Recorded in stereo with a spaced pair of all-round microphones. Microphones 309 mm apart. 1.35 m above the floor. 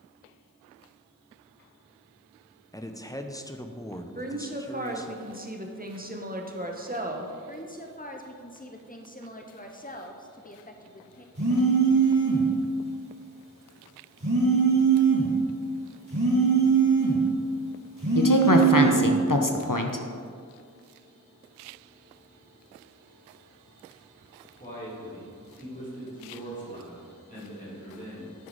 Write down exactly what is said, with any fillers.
At its head stood a board. For insofar as we conceive a thing similar to ourselves, for insofar as we conceive a thing similar to ourselves to be affected with pain. You take my fancy, that's the point. Quietly, he lifted the door flap and entered in.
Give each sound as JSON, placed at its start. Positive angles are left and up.
{"t": 2.7, "sound": "a man speaking", "side_deg": 10, "distance_m": 0.7}
{"t": 4.2, "sound": "a woman speaking", "side_deg": -25, "distance_m": 1.0}
{"t": 7.5, "sound": "a woman speaking", "side_deg": 25, "distance_m": 0.6}
{"t": 11.3, "sound": "a phone buzzing", "side_deg": -60, "distance_m": 3.0}
{"t": 18.1, "sound": "a woman speaking", "side_deg": 70, "distance_m": 0.8}
{"t": 24.6, "sound": "a man speaking", "side_deg": 25, "distance_m": 3.5}